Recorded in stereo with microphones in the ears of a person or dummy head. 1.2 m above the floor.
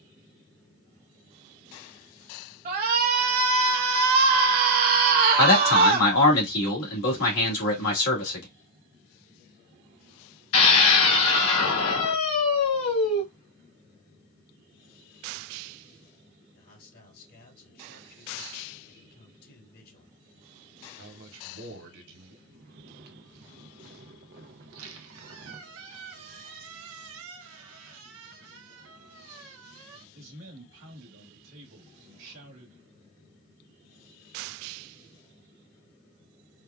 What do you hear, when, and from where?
2.6 s a shout: 50° right (ahead or behind), 0.9 m
5.4 s a man speaking: 85° left, 1.8 m
10.5 s a scream: 80° left, 1.8 m
16.6 s a man speaking: 60° left (ahead or behind), 3 m
21.0 s a man speaking: 70° right (ahead or behind), 1.3 m
22.5 s snoring: 55° right (ahead or behind), 0.6 m
24.6 s a squeak: 80° right, 0.7 m
30.1 s a man speaking: 65° right (ahead or behind), 1.2 m